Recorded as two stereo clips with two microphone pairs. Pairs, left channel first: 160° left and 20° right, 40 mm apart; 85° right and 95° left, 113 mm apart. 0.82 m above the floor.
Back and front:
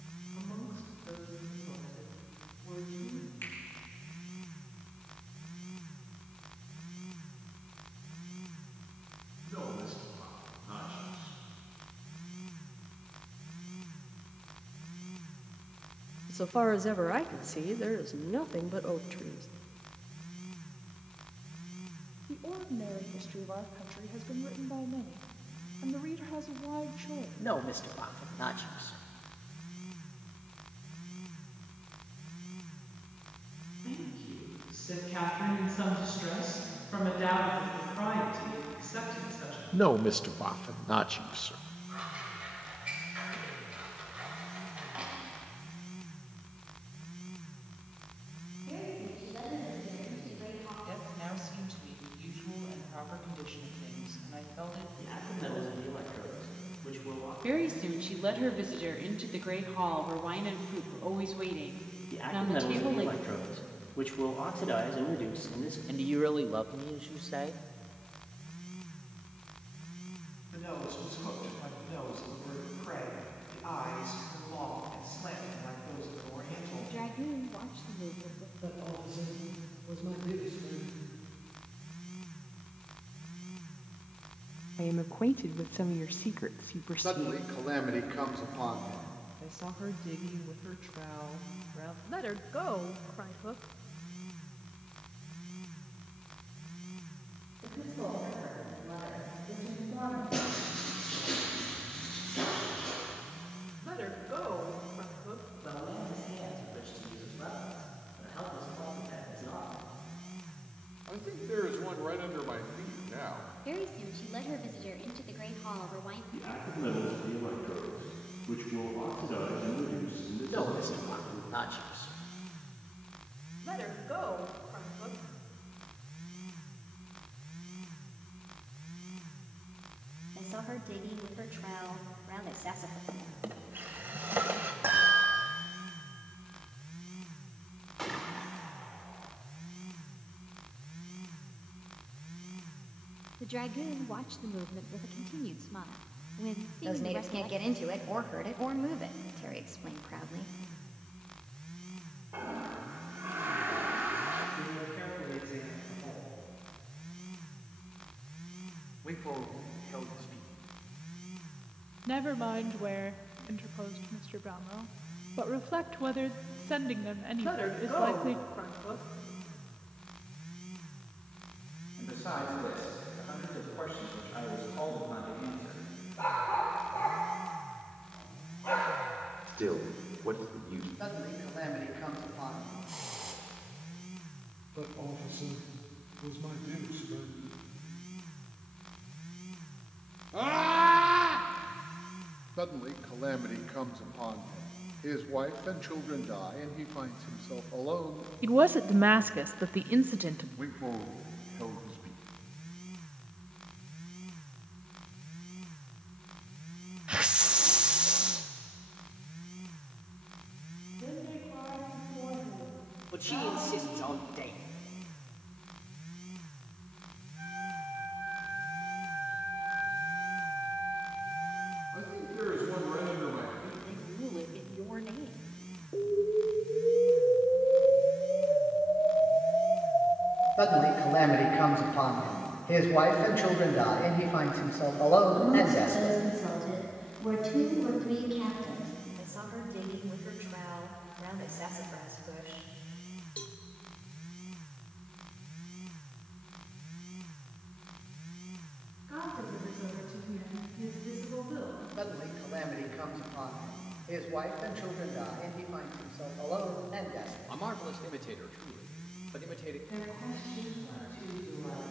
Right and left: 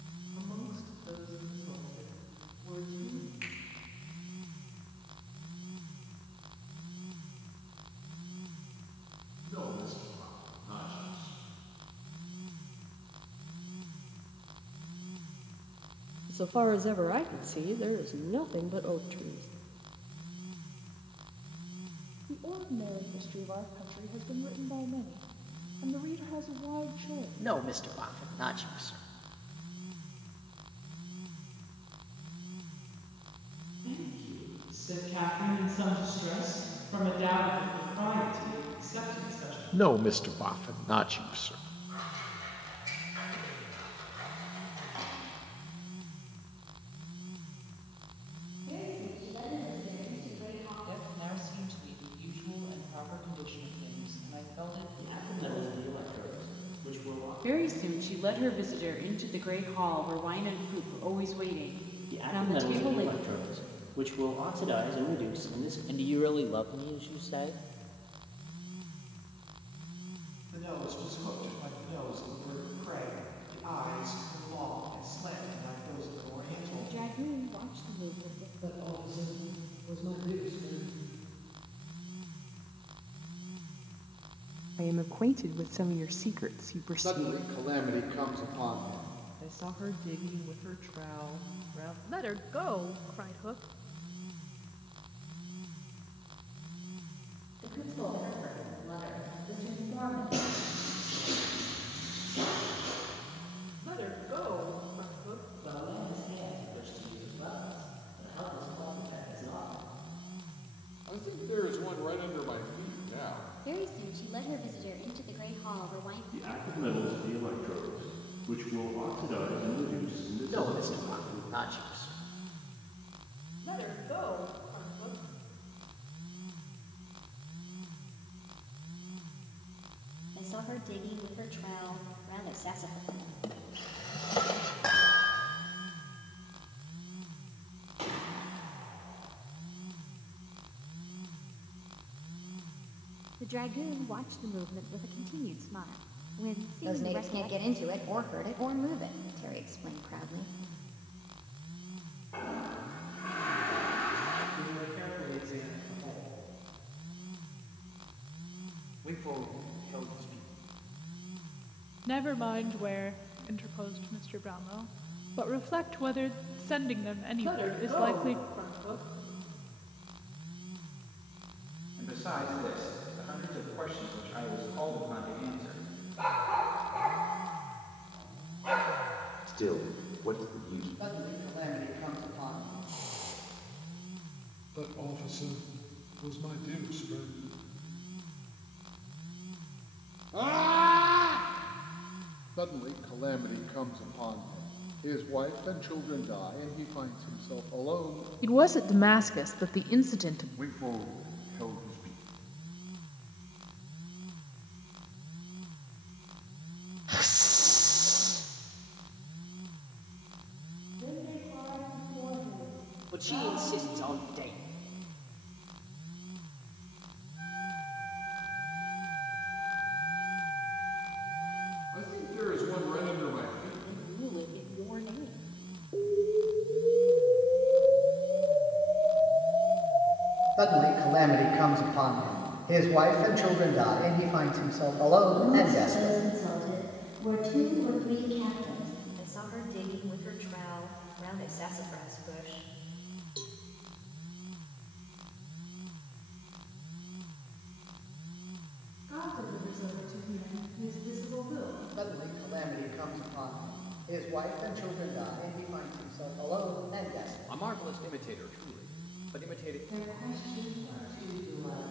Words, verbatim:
Amongst those consulted were two No, Mister Marple, not just. So far as ever I could see, there is nothing but oak trees. The ordinary history of our country has been written by many, and the reader has a wide choice. No, Mister Moffat, not you, sir. Thank you, said Catherine in some distress from a doubt of the propriety of accepting such a... No, Mister Moffat, not you, sir. Very soon she led her visitor into the great hall. Death now seemed to be the usual and proper condition of things, and I felt it. He had the metals and the electrodes, which were what? Very soon she led her visitor into the great hall where wine and fruit were always waiting. The active metals and the electrodes, which will oxidize and reduce in this... And do you really love me, as you say? The nose was hooked like the nose of a bird of prey, the eyes curved long and slanting like those of an oriental. Dragoon watched the movement with... That officer was my dearest friend. I am acquainted with some of your secrets, you perceive. Suddenly calamity comes upon him. I saw her digging with her trowel. Ralph, let her go, cried Hook. The principal of Hertford, muttering, was to inform Mister Let her go, cried Hook. Well, I understand he wished to use his weapons, but a helpless quadruped does not. I think there is one right under my feet now. Very soon she led her visitor into the great hall where wine... The active metals and the electrodes, which will oxidize and reduce in this... No, Mister Moffat, not you, sir. Let her go, cried Hook. I saw her digging with her trowel, rather sassafras. The dragoon watched the movement with a continued smile. When those natives can't get into it, or hurt it, or move it, Terry explained proudly. We more carefully examined the hole. Wingfold held his peace. Never mind where, interposed Mister Brownlow, but reflect whether sending them anywhere is likely... cried Hook. And besides this, the hundreds of questions which I was called upon to answer. Still, what is the use? Suddenly calamity comes upon him. That officer was my dearest friend. Ah! Suddenly calamity comes upon him. His wife and children die, and he finds himself alone. It was at Damascus that the incident... Wingfold held his peace. Then they cried before him. But she insists on dating. I think there is one right under my feet. And rule it in your name. Suddenly calamity comes upon him. His wife and children die, and he finds himself alone Amongst and desperate. Those consulted were two or three captains. I saw her digging with her trowel round a sassafras bush. God delivers over to men his visible will. Suddenly calamity comes upon him. His wife and children die, and he finds himself alone and desperate. A marvelous imitator, truly, but imitating... Their questions are too dull.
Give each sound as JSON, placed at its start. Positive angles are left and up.
{"t": 0.3, "sound": "a woman speaking", "azimuth_deg": 145, "distance_m": 7.0}
{"t": 3.4, "sound": "a finger snap", "azimuth_deg": 175, "distance_m": 5.5}
{"t": 9.4, "sound": "a man speaking", "azimuth_deg": 45, "distance_m": 9.5}
{"t": 16.3, "sound": "a woman speaking", "azimuth_deg": 80, "distance_m": 0.7}
{"t": 22.3, "sound": "a woman speaking", "azimuth_deg": 60, "distance_m": 1.0}
{"t": 27.4, "sound": "a man speaking", "azimuth_deg": 180, "distance_m": 1.4}
{"t": 33.8, "sound": "a woman speaking", "azimuth_deg": 105, "distance_m": 8.0}
{"t": 39.7, "sound": "a man speaking", "azimuth_deg": -155, "distance_m": 0.5}
{"t": 41.9, "sound": "scissors", "azimuth_deg": 40, "distance_m": 4.0}
{"t": 48.7, "sound": "a woman speaking", "azimuth_deg": 55, "distance_m": 6.0}
{"t": 50.9, "sound": "a woman speaking", "azimuth_deg": 60, "distance_m": 3.5}
{"t": 55.0, "sound": "a man speaking", "azimuth_deg": 115, "distance_m": 6.5}
{"t": 57.4, "sound": "a woman speaking", "azimuth_deg": 40, "distance_m": 1.8}
{"t": 62.1, "sound": "a man speaking", "azimuth_deg": 115, "distance_m": 2.0}
{"t": 65.9, "sound": "a man speaking", "azimuth_deg": -85, "distance_m": 0.7}
{"t": 70.5, "sound": "a man speaking", "azimuth_deg": 125, "distance_m": 7.0}
{"t": 76.8, "sound": "a woman speaking", "azimuth_deg": 110, "distance_m": 1.1}
{"t": 78.6, "sound": "a man speaking", "azimuth_deg": 50, "distance_m": 3.0}
{"t": 84.8, "sound": "a woman speaking", "azimuth_deg": 150, "distance_m": 0.6}
{"t": 87.0, "sound": "a man speaking", "azimuth_deg": 65, "distance_m": 2.0}
{"t": 89.4, "sound": "a woman speaking", "azimuth_deg": 40, "distance_m": 0.9}
{"t": 92.1, "sound": "a woman speaking", "azimuth_deg": 165, "distance_m": 0.6}
{"t": 97.6, "sound": "a woman speaking", "azimuth_deg": -5, "distance_m": 9.5}
{"t": 100.3, "sound": "writing", "azimuth_deg": 90, "distance_m": 9.0}
{"t": 103.8, "sound": "a woman speaking", "azimuth_deg": 55, "distance_m": 3.0}
{"t": 105.6, "sound": "a man speaking", "azimuth_deg": 100, "distance_m": 9.5}
{"t": 111.1, "sound": "a man speaking", "azimuth_deg": -60, "distance_m": 2.0}
{"t": 113.7, "sound": "a woman speaking", "azimuth_deg": -135, "distance_m": 1.7}
{"t": 116.3, "sound": "a man speaking", "azimuth_deg": 165, "distance_m": 8.0}
{"t": 120.5, "sound": "a man speaking", "azimuth_deg": 160, "distance_m": 3.0}
{"t": 123.6, "sound": "a woman speaking", "azimuth_deg": -100, "distance_m": 1.7}
{"t": 130.3, "sound": "a woman speaking", "azimuth_deg": -50, "distance_m": 1.7}
{"t": 133.1, "sound": "a drawer", "azimuth_deg": -40, "distance_m": 1.4}
{"t": 134.8, "sound": "a chime", "azimuth_deg": 0, "distance_m": 7.5}
{"t": 138.0, "sound": "a gunshot", "azimuth_deg": 80, "distance_m": 1.9}
{"t": 143.4, "sound": "a woman speaking", "azimuth_deg": 120, "distance_m": 0.6}
{"t": 146.8, "sound": "a woman speaking", "azimuth_deg": 55, "distance_m": 1.3}
{"t": 152.3, "sound": "a toilet flushing", "azimuth_deg": -15, "distance_m": 3.0}
{"t": 154.6, "sound": "a man speaking", "azimuth_deg": 145, "distance_m": 9.0}
{"t": 159.0, "sound": "a man speaking", "azimuth_deg": 100, "distance_m": 2.5}
{"t": 162.1, "sound": "a woman speaking", "azimuth_deg": 5, "distance_m": 0.5}
{"t": 167.4, "sound": "a woman speaking", "azimuth_deg": 120, "distance_m": 2.5}
{"t": 172.0, "sound": "a man speaking", "azimuth_deg": 175, "distance_m": 4.0}
{"t": 176.2, "sound": "a dog barking", "azimuth_deg": 175, "distance_m": 9.0}
{"t": 179.5, "sound": "a man speaking", "azimuth_deg": -40, "distance_m": 2.5}
{"t": 181.0, "sound": "a man speaking", "azimuth_deg": 65, "distance_m": 5.0}
{"t": 182.9, "sound": "a hiss", "azimuth_deg": 65, "distance_m": 3.0}
{"t": 184.8, "sound": "a man speaking", "azimuth_deg": 5, "distance_m": 3.5}
{"t": 190.3, "sound": "a scream", "azimuth_deg": 50, "distance_m": 1.8}
{"t": 192.6, "sound": "a man speaking", "azimuth_deg": -105, "distance_m": 1.2}
{"t": 198.4, "sound": "a woman speaking", "azimuth_deg": -30, "distance_m": 0.5}
{"t": 200.6, "sound": "a man speaking", "azimuth_deg": 30, "distance_m": 1.3}
{"t": 207.1, "sound": "a hiss", "azimuth_deg": 45, "distance_m": 0.7}
{"t": 211.0, "sound": "a woman speaking", "azimuth_deg": 135, "distance_m": 8.0}
{"t": 213.1, "sound": "a man speaking", "azimuth_deg": 145, "distance_m": 1.7}
{"t": 217.4, "sound": "a flute", "azimuth_deg": -30, "distance_m": 2.5}
{"t": 221.9, "sound": "a man speaking", "azimuth_deg": 10, "distance_m": 8.5}
{"t": 223.8, "sound": "a man speaking", "azimuth_deg": -120, "distance_m": 1.6}
{"t": 225.9, "sound": "an explosion", "azimuth_deg": 165, "distance_m": 8.5}
{"t": 230.6, "sound": "a man speaking", "azimuth_deg": 155, "distance_m": 3.5}
{"t": 235.3, "sound": "a woman speaking", "azimuth_deg": 65, "distance_m": 7.5}
{"t": 239.2, "sound": "a woman speaking", "azimuth_deg": -15, "distance_m": 3.5}
{"t": 243.4, "sound": "a cowbell", "azimuth_deg": 120, "distance_m": 1.0}
{"t": 249.1, "sound": "a woman speaking", "azimuth_deg": 45, "distance_m": 9.5}
{"t": 252.0, "sound": "a man speaking", "azimuth_deg": 45, "distance_m": 3.5}
{"t": 257.5, "sound": "a man speaking", "azimuth_deg": -130, "distance_m": 1.0}
{"t": 259.9, "sound": "a woman speaking", "azimuth_deg": 135, "distance_m": 8.0}